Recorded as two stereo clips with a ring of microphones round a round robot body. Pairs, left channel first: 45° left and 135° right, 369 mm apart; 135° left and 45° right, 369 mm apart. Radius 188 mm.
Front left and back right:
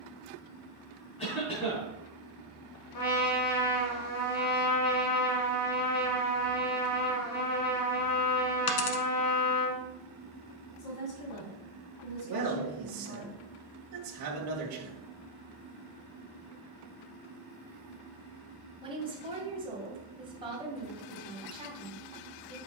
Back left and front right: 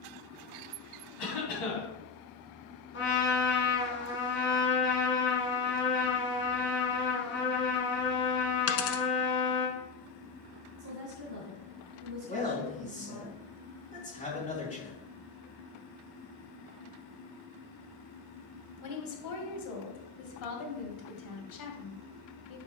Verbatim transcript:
Well, he said, let's have another chat. When he was four years old, his father moved to the town of Chatham.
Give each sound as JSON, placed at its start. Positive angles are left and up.
{"t": 1.2, "sound": "a cough", "azimuth_deg": 120, "distance_m": 3.5}
{"t": 2.9, "sound": "a trumpet", "azimuth_deg": 75, "distance_m": 3.0}
{"t": 8.7, "sound": "a dropped coin", "azimuth_deg": 80, "distance_m": 1.0}
{"t": 10.8, "sound": "a woman speaking", "azimuth_deg": 10, "distance_m": 2.5}
{"t": 12.2, "sound": "a man speaking", "azimuth_deg": -155, "distance_m": 2.0}
{"t": 18.8, "sound": "a woman speaking", "azimuth_deg": 150, "distance_m": 2.5}